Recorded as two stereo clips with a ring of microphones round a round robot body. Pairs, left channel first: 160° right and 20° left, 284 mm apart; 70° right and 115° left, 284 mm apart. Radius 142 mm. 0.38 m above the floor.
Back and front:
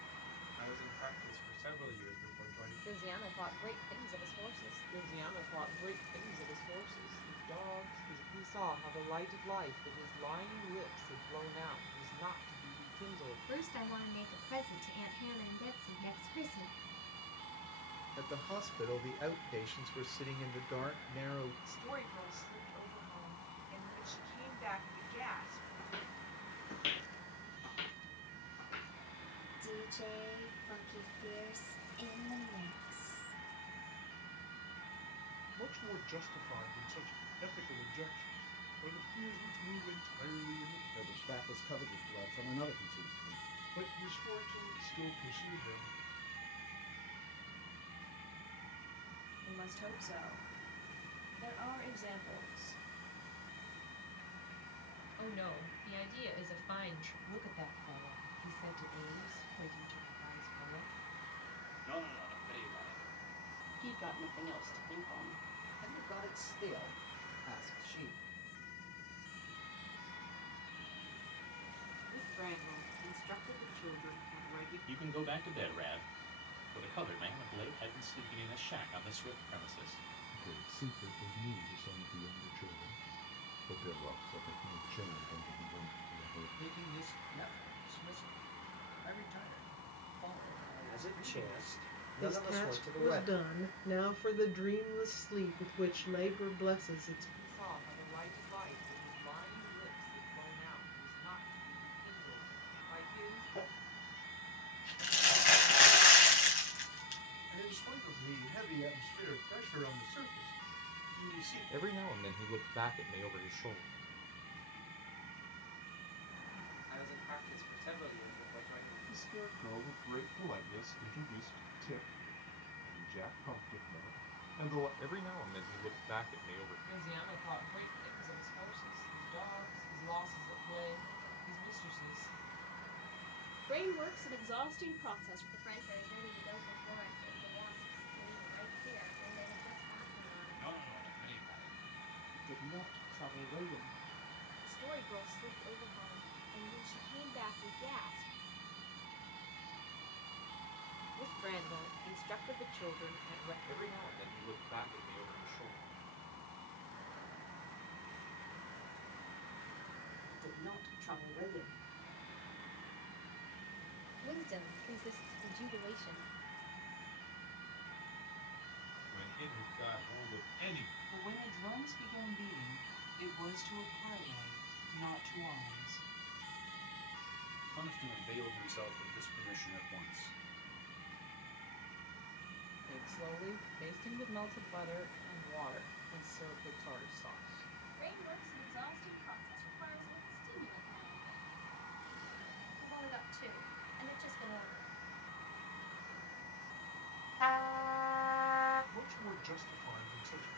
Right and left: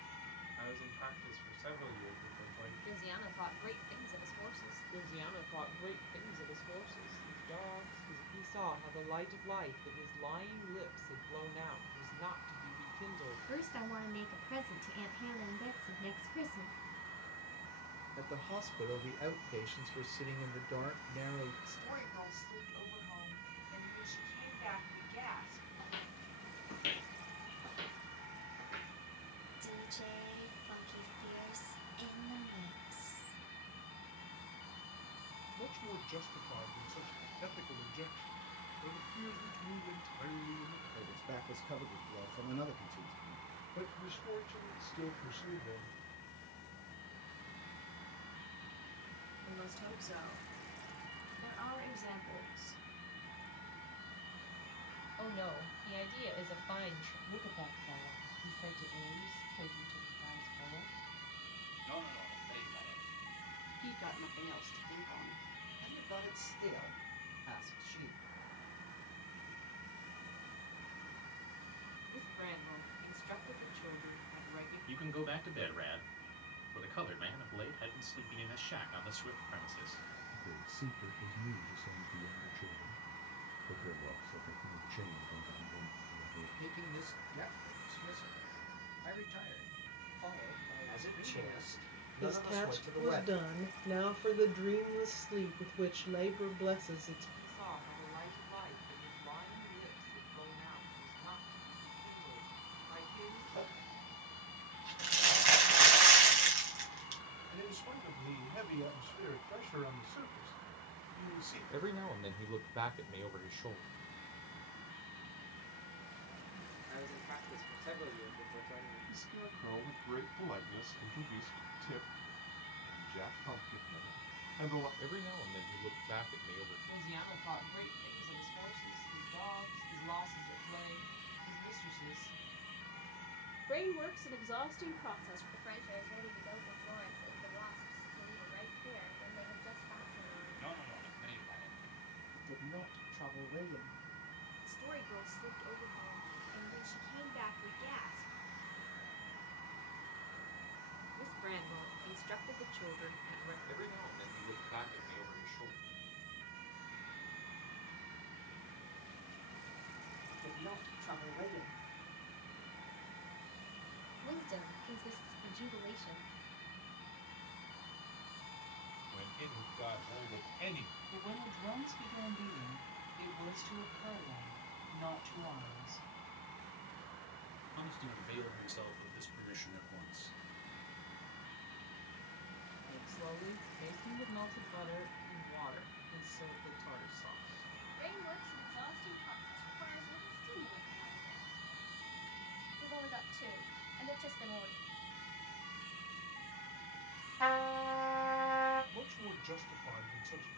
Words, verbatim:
I was in practice for several years before joining. Tiziano thought great things of his horses. Tiziano thought great things of his horses. His dogs. He saw how the light of life that his lying lips had blown out was not to be rekindled. First I want to make a present to Aunt Hannah and Betsy next Christmas. At the hospital, the outpatients were sitting in the dark, narrow... Storygirl slipped over home, and when she came back, the gasp... D J Funky Fierce in the mix. Much more justified than such ethical objections are the fears which move entirely in the crowd. His back was covered with blood from another contused knee. But misfortune still pursued him. We must hope so. There are examples. Oh no, the idea is a fine tr- Look at that fellow, he said to Ames, pointing to the guy's whale. No, no, no, no, forget about it. He got nothing else to think on. And you got it still? Asked she. Miss Branwell instructed the children at regular... You can go back to bed, Rad. For the colored man, of late, had been sleeping in a shack on the Swift premises. The secret was new to some of the younger children. For Bill suffered no change under the warmth of the weather. Taking this deathly dismissal, I retired, followed by... As it chanced, none of us went to the wedding. His task was done. Now for the dreamless sleep with which labor blesses its... He saw how the light of life that his lying lips had blown out was not to be rekindled by his... And in spite of the heavy atmospheric pressure on the surface, you see... Every now and then he looked back at me over his shoulder. I was in practice for several years before joining... The Scarecrow, with great politeness, introduced Tip and Jack Pumpkinhead, and the... Every now and then he looked back at me over... Tiziano thought great things of his horses, his dogs, his losses at play, his mistresses... Brainwork's an exhausting process. The French are as ready to go for Florence as the wasps to leave a ripe pear when they have just passed one on. No, no, no, no, forget about it. It did not trouble William. The Story Girl slipped over home, and when she came back, we gasped. Miss Branwell instructed the children at... Re- Every now and then he looked back at me over his shoulder. It did not trouble William. Wisdom consists in jubilation. When it had got hold of any... But when the drums began beating, it was to a parlay, not to arms. Hunston availed himself of this permission at once. Bake slowly, basting with melted butter and water, and serve with tartar sauce. Brainwork's an exhausting process, requires a little stimulant now and then. We've only got two, and they've just been ordered. Much more justified than such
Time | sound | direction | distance
0.6 | a man speaking | 70° left | 2.5 m
2.9 | a woman speaking | 80° right | 1.1 m
4.9 | a woman speaking | 25° right | 0.8 m
8.3 | a woman speaking | 80° left | 1.1 m
13.5 | a woman speaking | 160° right | 2.5 m
18.2 | a man speaking | 110° left | 1.3 m
21.6 | a woman speaking | 115° left | 4 m
25.8 | footsteps | 75° right | 0.8 m
29.6 | a woman speaking | 120° left | 1.8 m
35.6 | a man speaking | 25° right | 1.2 m
41.0 | a man speaking | 155° left | 1.1 m
43.8 | a man speaking | 130° right | 1.6 m
49.5 | a woman speaking | 90° left | 2.5 m
55.2 | a woman speaking | 130° right | 1.9 m
57.3 | a woman speaking | 140° right | 1.7 m
61.8 | a man speaking | 115° left | 4 m
63.8 | a woman speaking | 75° right | 1.5 m
65.8 | a man speaking | 110° left | 2.5 m
72.1 | a woman speaking | 120° left | 3 m
74.9 | a man speaking | 85° left | 2 m
80.3 | a man speaking | 120° left | 0.9 m
86.6 | a man speaking | 135° left | 2.5 m
90.9 | a man speaking | 95° left | 3.5 m
92.2 | a woman speaking | 170° left | 1.3 m
97.4 | a woman speaking | 120° left | 4 m
103.5 | crumpling | 140° left | 2 m
107.5 | a man speaking | 55° left | 2.5 m
111.7 | a man speaking | 70° left | 0.8 m
116.9 | a man speaking | 175° left | 2.5 m
119.1 | a man speaking | 125° left | 2.5 m
125.0 | a man speaking | 110° left | 0.9 m
126.9 | a woman speaking | 125° left | 3.5 m
133.7 | a woman speaking | 10° right | 0.8 m
135.5 | a woman speaking | 140° right | 1.5 m
140.6 | a man speaking | 160° right | 1.8 m
142.3 | a woman speaking | 135° left | 2 m
144.6 | a woman speaking | 90° left | 1.0 m
151.2 | a woman speaking | 120° left | 1.2 m
153.7 | a man speaking | 120° left | 3.5 m
160.3 | a woman speaking | 65° left | 3 m
164.2 | a woman speaking | 80° left | 1.6 m
169.1 | a man speaking | 130° right | 1.9 m
171.1 | a woman speaking | 175° left | 3 m
177.7 | a man speaking | 125° left | 1.8 m
182.9 | a woman speaking | 65° right | 1.2 m
188.0 | a woman speaking | 105° left | 3.5 m
192.8 | a woman speaking | 40° left | 2.0 m
197.4 | a trumpet | 160° right | 2.5 m
198.9 | a man speaking | 50° left | 2.0 m